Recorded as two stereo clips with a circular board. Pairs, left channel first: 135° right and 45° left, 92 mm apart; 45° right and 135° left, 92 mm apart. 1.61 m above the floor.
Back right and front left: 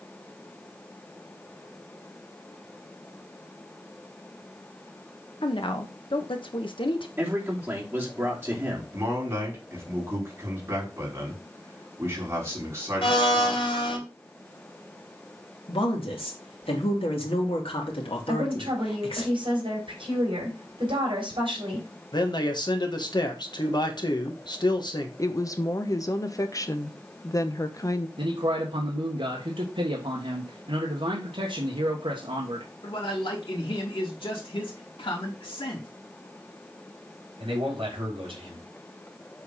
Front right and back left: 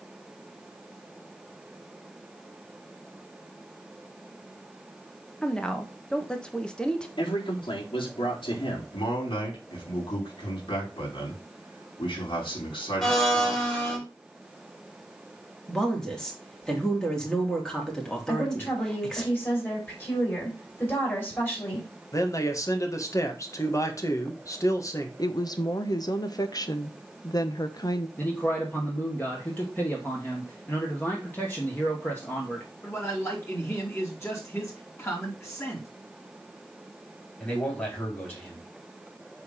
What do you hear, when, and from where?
5.4 s a woman speaking: 125° right, 1.2 m
7.2 s a man speaking: 20° right, 3 m
8.9 s a man speaking: 15° right, 4.5 m
13.0 s a blender: 130° right, 3 m
15.7 s a woman speaking: 130° right, 2.5 m
18.3 s a woman speaking: 20° left, 4.5 m
22.1 s a man speaking: 100° right, 1.5 m
25.2 s a woman speaking: 85° right, 1.0 m
28.2 s a man speaking: 25° left, 1.4 m
32.8 s a man speaking: 110° right, 3 m
37.4 s a man speaking: 25° left, 4 m